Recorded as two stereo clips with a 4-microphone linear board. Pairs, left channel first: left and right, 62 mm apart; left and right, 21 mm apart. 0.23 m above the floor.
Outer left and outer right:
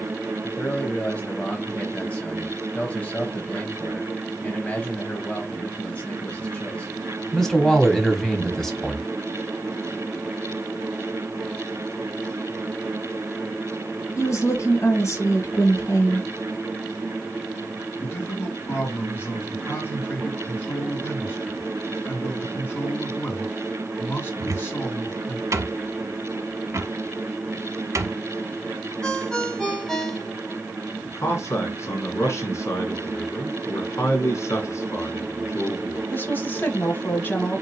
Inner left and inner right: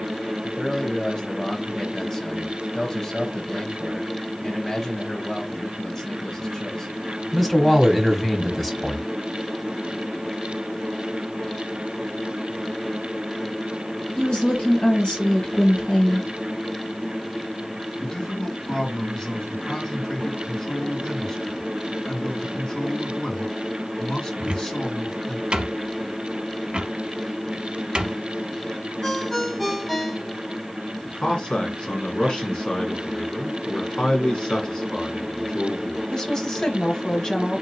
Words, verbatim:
He thoroughly realized the wrong he had done so, felt herself to blame for it, and imagined that her wealth would influence Nicholas's choice. Mister Waller intervened at this point. He was looking earnestly at Gwynplaine. The difficult problem is of the concentrated control of industry and of the control of wealth must be solved. Cossacks on the Russian side of the river were highly satisfied with the. This was the signal for a general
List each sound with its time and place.
0.4 s a man speaking: 25° left (ahead or behind), 1.0 m
7.3 s a man speaking: 5° left (ahead or behind), 1.0 m
14.2 s a woman speaking: 55° left (ahead or behind), 2.5 m
18.0 s a man speaking: 35° left (ahead or behind), 3 m
24.4 s a cupboard door: 55° right (ahead or behind), 0.8 m
29.0 s a ringtone: 10° left (ahead or behind), 0.8 m
31.1 s a man speaking: 50° left (ahead or behind), 1.9 m
36.1 s a woman speaking: 35° left (ahead or behind), 1.1 m